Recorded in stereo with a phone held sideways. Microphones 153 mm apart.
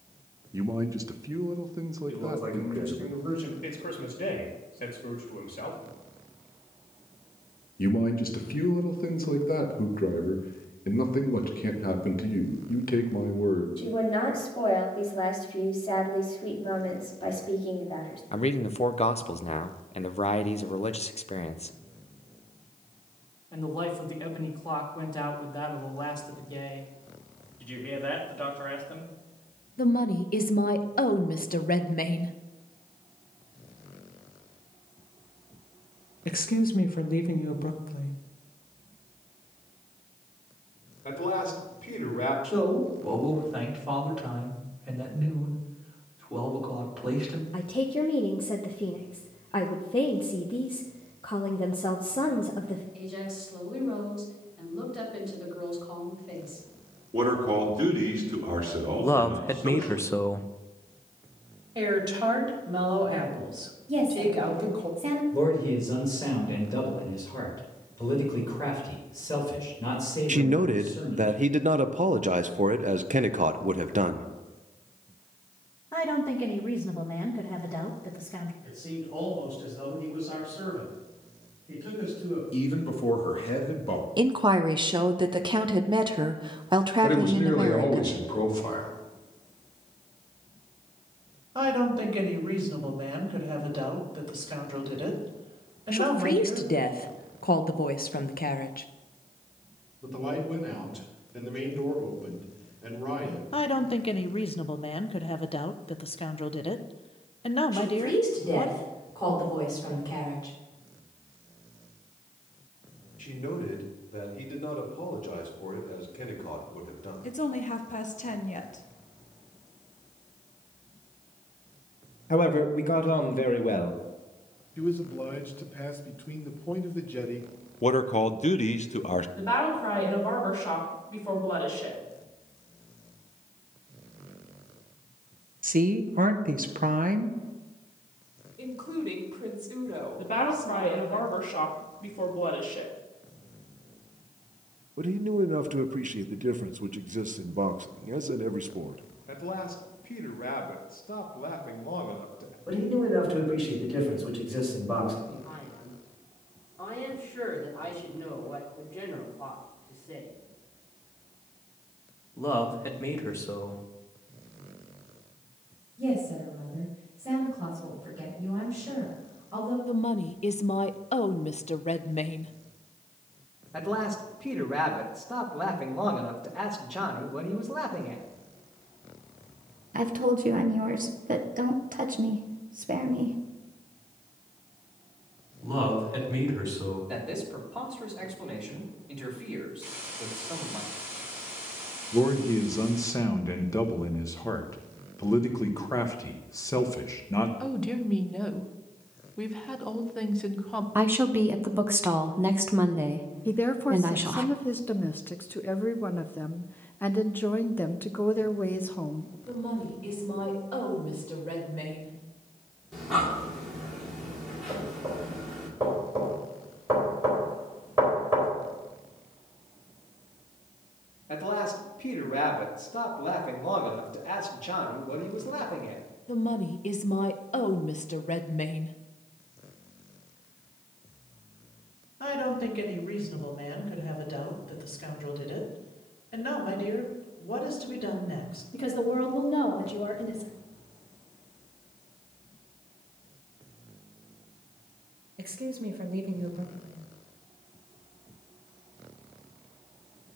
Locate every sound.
0.5 s a man speaking: 20° right (ahead or behind), 0.7 m
2.1 s a man speaking: 15° right (ahead or behind), 5 m
3.6 s a man speaking: 75° left (ahead or behind), 2.5 m
7.8 s a man speaking: 80° left, 1.3 m
13.8 s a woman speaking: 35° left (ahead or behind), 3 m
18.3 s a man speaking: 45° left (ahead or behind), 0.6 m
23.5 s a man speaking: 30° left (ahead or behind), 1.8 m
27.6 s a man speaking: 10° left (ahead or behind), 2.5 m
29.8 s a woman speaking: 75° left (ahead or behind), 0.7 m
36.2 s a woman speaking: 70° left (ahead or behind), 1.0 m
41.0 s a man speaking: 60° left (ahead or behind), 2.5 m
42.4 s a man speaking: 5° right (ahead or behind), 4 m
47.5 s a woman speaking: 35° left (ahead or behind), 0.9 m
52.9 s a woman speaking: 5° right (ahead or behind), 5.5 m
57.1 s a man speaking: 35° right (ahead or behind), 1.9 m
59.0 s a man speaking: 20° left (ahead or behind), 0.5 m
61.8 s a woman speaking: 30° right (ahead or behind), 3 m
63.9 s a woman speaking: 45° right (ahead or behind), 2.5 m
65.3 s a man speaking: 20° left (ahead or behind), 4.5 m
70.3 s a man speaking: 55° right (ahead or behind), 0.6 m
75.9 s a woman speaking: 30° left (ahead or behind), 1.4 m
78.6 s a man speaking: 20° right (ahead or behind), 4 m
82.5 s a man speaking: 40° left (ahead or behind), 1.4 m
84.2 s a woman speaking: 30° right (ahead or behind), 0.6 m
87.0 s a man speaking: 30° left (ahead or behind), 2 m
91.5 s a woman speaking: 35° right (ahead or behind), 2.5 m
95.9 s a woman speaking: 80° left, 0.7 m
100.0 s a man speaking: centre (ahead or behind), 3 m
103.5 s a woman speaking: 40° left (ahead or behind), 0.7 m
107.7 s a woman speaking: 25° left (ahead or behind), 4.5 m
113.2 s a man speaking: 60° left (ahead or behind), 2.5 m
117.2 s a woman speaking: 55° left (ahead or behind), 0.7 m
122.3 s a man speaking: 65° left (ahead or behind), 0.9 m
124.8 s a man speaking: 15° left (ahead or behind), 1.2 m
127.8 s a man speaking: 50° left (ahead or behind), 0.5 m
129.4 s a woman speaking: 20° left (ahead or behind), 5.5 m
135.6 s a woman speaking: 65° right (ahead or behind), 0.8 m
138.6 s a woman speaking: 25° right (ahead or behind), 3 m
140.2 s a woman speaking: 60° left (ahead or behind), 2 m
145.0 s a man speaking: 55° right (ahead or behind), 0.6 m
149.3 s a man speaking: 70° left (ahead or behind), 1.1 m
152.7 s a man speaking: centre (ahead or behind), 5.5 m
155.4 s a man speaking: 20° left (ahead or behind), 3 m
162.4 s a man speaking: 20° left (ahead or behind), 1.5 m
166.0 s a woman speaking: 20° right (ahead or behind), 5.5 m
169.9 s a woman speaking: 50° left (ahead or behind), 0.5 m
173.7 s a man speaking: 5° right (ahead or behind), 1.2 m
179.9 s a woman speaking: 65° right (ahead or behind), 0.8 m
185.6 s a man speaking: 20° right (ahead or behind), 5 m
187.1 s a man speaking: 5° right (ahead or behind), 3.5 m
189.8 s a hiss: 10° right (ahead or behind), 3.5 m
192.1 s a man speaking: 20° left (ahead or behind), 1.1 m
197.6 s a woman speaking: 5° left (ahead or behind), 0.9 m
200.9 s a woman speaking: 15° right (ahead or behind), 0.8 m
203.4 s a woman speaking: 15° left (ahead or behind), 0.5 m
209.5 s a woman speaking: 10° left (ahead or behind), 4.5 m
212.9 s breathing: centre (ahead or behind), 3 m
214.7 s knocking: 20° right (ahead or behind), 4 m
221.3 s a man speaking: 55° left (ahead or behind), 2.5 m
226.3 s a woman speaking: 55° left (ahead or behind), 0.8 m
232.2 s a woman speaking: 85° left, 2.5 m
238.7 s a woman speaking: 45° left (ahead or behind), 1.9 m
245.4 s a woman speaking: 80° right, 1.5 m